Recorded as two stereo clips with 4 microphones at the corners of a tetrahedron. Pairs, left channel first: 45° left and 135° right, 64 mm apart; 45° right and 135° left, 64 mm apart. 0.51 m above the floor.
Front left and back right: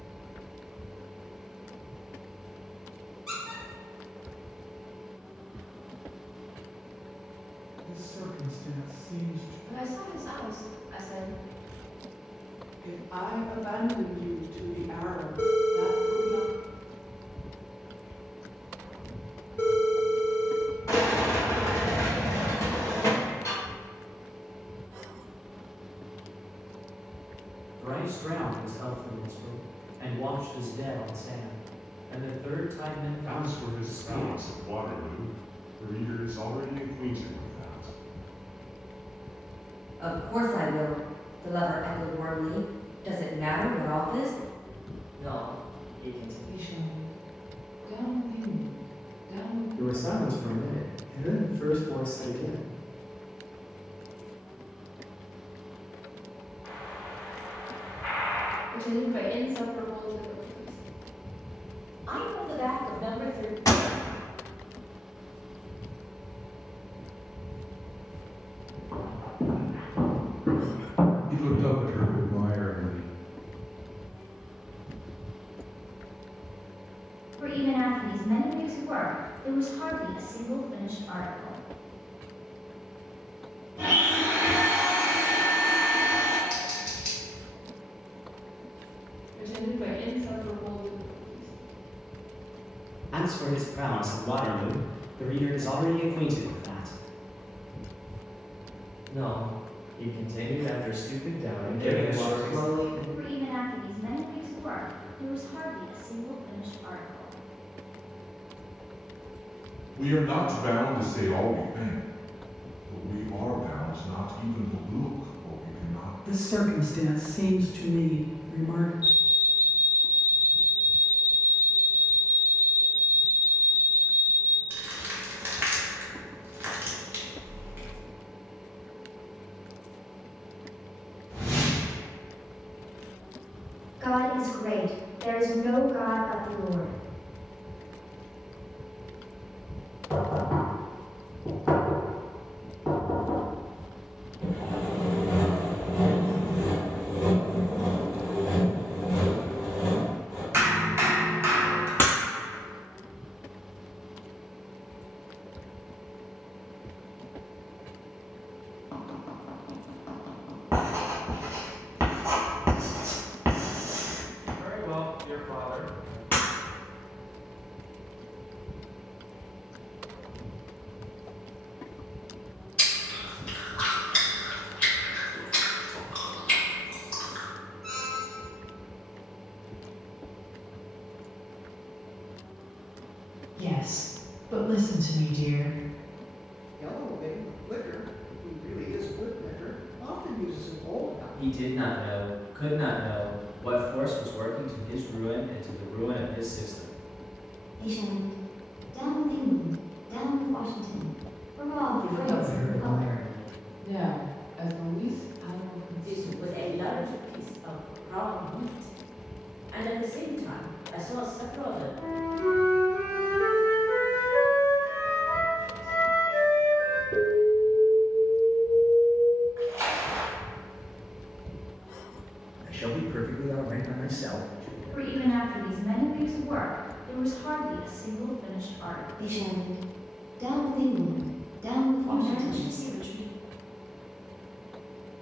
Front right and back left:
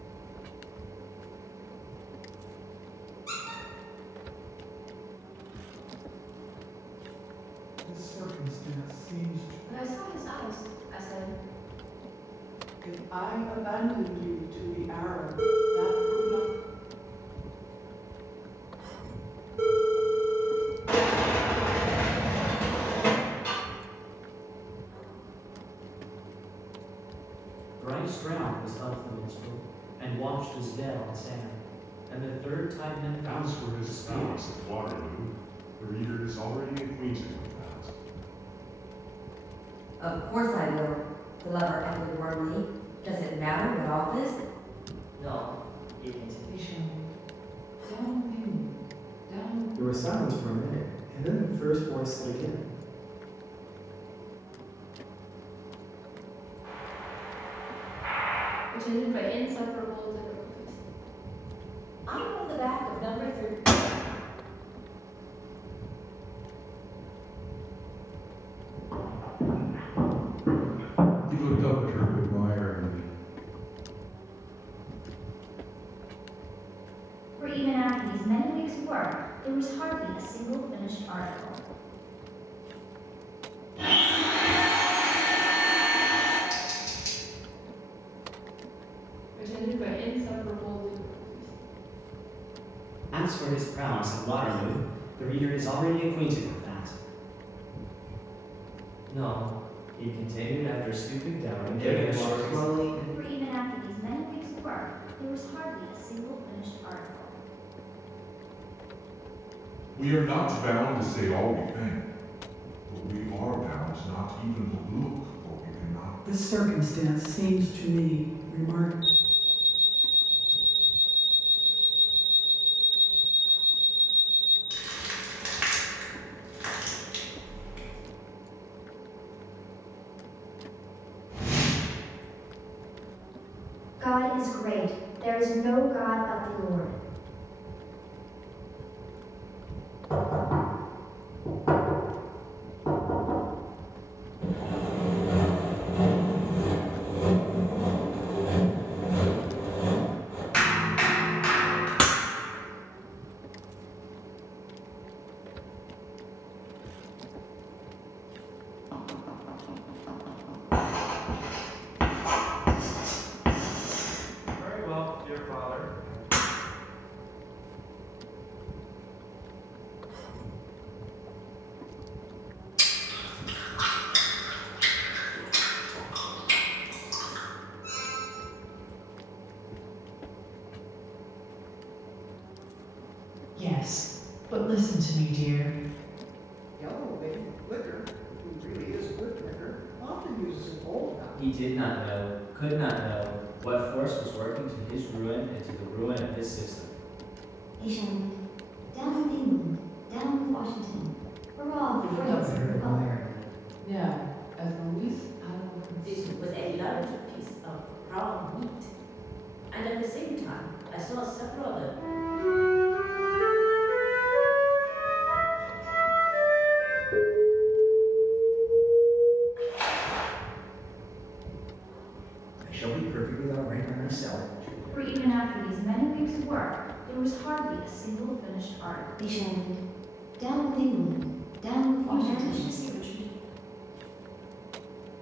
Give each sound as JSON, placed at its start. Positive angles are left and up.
{"t": 3.3, "sound": "a squeak", "azimuth_deg": -55, "distance_m": 1.2}
{"t": 7.8, "sound": "a man speaking", "azimuth_deg": -130, "distance_m": 1.3}
{"t": 9.7, "sound": "a woman speaking", "azimuth_deg": -115, "distance_m": 1.5}
{"t": 12.8, "sound": "a woman speaking", "azimuth_deg": 5, "distance_m": 1.7}
{"t": 15.4, "sound": "a phone ringing", "azimuth_deg": 95, "distance_m": 0.5}
{"t": 20.9, "sound": "a rattle", "azimuth_deg": 15, "distance_m": 0.9}
{"t": 27.8, "sound": "a man speaking", "azimuth_deg": -120, "distance_m": 0.9}
{"t": 33.3, "sound": "a man speaking", "azimuth_deg": -175, "distance_m": 0.7}
{"t": 40.0, "sound": "a woman speaking", "azimuth_deg": -40, "distance_m": 1.4}
{"t": 45.2, "sound": "a man speaking", "azimuth_deg": 15, "distance_m": 1.4}
{"t": 46.5, "sound": "a woman speaking", "azimuth_deg": -160, "distance_m": 0.9}
{"t": 49.8, "sound": "a man speaking", "azimuth_deg": 65, "distance_m": 0.7}
{"t": 56.6, "sound": "an explosion", "azimuth_deg": -15, "distance_m": 1.4}
{"t": 58.7, "sound": "a woman speaking", "azimuth_deg": -10, "distance_m": 1.5}
{"t": 62.1, "sound": "a woman speaking", "azimuth_deg": -80, "distance_m": 1.3}
{"t": 63.6, "sound": "a pop", "azimuth_deg": 30, "distance_m": 0.7}
{"t": 68.9, "sound": "footsteps", "azimuth_deg": -105, "distance_m": 0.9}
{"t": 71.3, "sound": "a man speaking", "azimuth_deg": -45, "distance_m": 1.1}
{"t": 77.4, "sound": "a woman speaking", "azimuth_deg": -85, "distance_m": 1.6}
{"t": 83.8, "sound": "a blender", "azimuth_deg": -110, "distance_m": 1.4}
{"t": 86.5, "sound": "scissors", "azimuth_deg": -25, "distance_m": 0.9}
{"t": 89.3, "sound": "a woman speaking", "azimuth_deg": 15, "distance_m": 1.0}
{"t": 93.1, "sound": "a man speaking", "azimuth_deg": -20, "distance_m": 0.8}
{"t": 99.1, "sound": "a man speaking", "azimuth_deg": 0, "distance_m": 1.5}
{"t": 101.6, "sound": "a man speaking", "azimuth_deg": 20, "distance_m": 1.6}
{"t": 103.2, "sound": "a woman speaking", "azimuth_deg": -170, "distance_m": 1.2}
{"t": 110.0, "sound": "a man speaking", "azimuth_deg": -20, "distance_m": 1.8}
{"t": 116.2, "sound": "a man speaking", "azimuth_deg": 85, "distance_m": 0.7}
{"t": 119.0, "sound": "an alarm", "azimuth_deg": -155, "distance_m": 1.2}
{"t": 124.7, "sound": "crumpling", "azimuth_deg": -165, "distance_m": 0.6}
{"t": 131.3, "sound": "a whoosh", "azimuth_deg": -5, "distance_m": 1.3}
{"t": 134.0, "sound": "a woman speaking", "azimuth_deg": -40, "distance_m": 1.8}
{"t": 140.1, "sound": "knocking", "azimuth_deg": -45, "distance_m": 1.8}
{"t": 144.4, "sound": "sawing", "azimuth_deg": -20, "distance_m": 1.8}
{"t": 150.5, "sound": "hammering", "azimuth_deg": -110, "distance_m": 0.5}
{"t": 152.0, "sound": "breaking glass", "azimuth_deg": 20, "distance_m": 0.6}
{"t": 158.9, "sound": "tapping", "azimuth_deg": 10, "distance_m": 0.5}
{"t": 160.7, "sound": "writing", "azimuth_deg": -100, "distance_m": 0.6}
{"t": 164.6, "sound": "a man speaking", "azimuth_deg": -130, "distance_m": 0.8}
{"t": 166.3, "sound": "breaking glass", "azimuth_deg": 0, "distance_m": 0.8}
{"t": 172.8, "sound": "chewing", "azimuth_deg": -25, "distance_m": 0.8}
{"t": 177.8, "sound": "a squeak", "azimuth_deg": -35, "distance_m": 0.5}
{"t": 183.6, "sound": "a woman speaking", "azimuth_deg": -125, "distance_m": 1.6}
{"t": 186.8, "sound": "a man speaking", "azimuth_deg": 125, "distance_m": 0.6}
{"t": 191.4, "sound": "a man speaking", "azimuth_deg": -45, "distance_m": 1.8}
{"t": 197.8, "sound": "a woman speaking", "azimuth_deg": 15, "distance_m": 1.4}
{"t": 202.0, "sound": "a man speaking", "azimuth_deg": 65, "distance_m": 0.7}
{"t": 203.8, "sound": "a woman speaking", "azimuth_deg": -85, "distance_m": 1.2}
{"t": 206.0, "sound": "a woman speaking", "azimuth_deg": -120, "distance_m": 1.2}
{"t": 212.0, "sound": "a flute", "azimuth_deg": 20, "distance_m": 1.3}
{"t": 217.1, "sound": "an alarm", "azimuth_deg": -125, "distance_m": 1.3}
{"t": 219.6, "sound": "a splash", "azimuth_deg": -100, "distance_m": 0.5}
{"t": 222.6, "sound": "a man speaking", "azimuth_deg": -30, "distance_m": 1.0}
{"t": 224.9, "sound": "a woman speaking", "azimuth_deg": -35, "distance_m": 1.7}
{"t": 229.2, "sound": "a woman speaking", "azimuth_deg": -130, "distance_m": 0.8}
{"t": 232.0, "sound": "a woman speaking", "azimuth_deg": -65, "distance_m": 1.1}